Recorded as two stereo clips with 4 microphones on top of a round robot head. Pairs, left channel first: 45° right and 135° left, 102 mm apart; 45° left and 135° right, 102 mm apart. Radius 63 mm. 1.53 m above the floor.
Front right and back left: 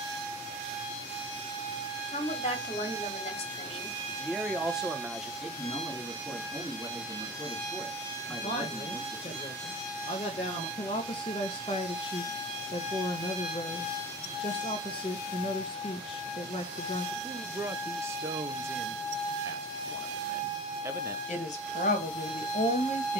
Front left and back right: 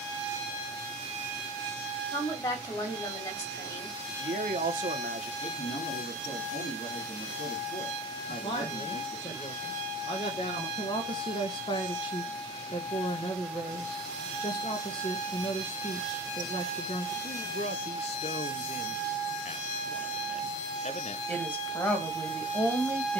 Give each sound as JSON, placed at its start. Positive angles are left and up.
{"t": 2.1, "sound": "a woman speaking", "azimuth_deg": -10, "distance_m": 3.0}
{"t": 4.1, "sound": "a man speaking", "azimuth_deg": -140, "distance_m": 1.0}
{"t": 5.4, "sound": "a man speaking", "azimuth_deg": 45, "distance_m": 2.5}
{"t": 8.3, "sound": "a man speaking", "azimuth_deg": 0, "distance_m": 1.7}
{"t": 10.8, "sound": "a woman speaking", "azimuth_deg": 0, "distance_m": 1.4}
{"t": 17.2, "sound": "a man speaking", "azimuth_deg": 70, "distance_m": 0.8}
{"t": 21.3, "sound": "a woman speaking", "azimuth_deg": -30, "distance_m": 2.0}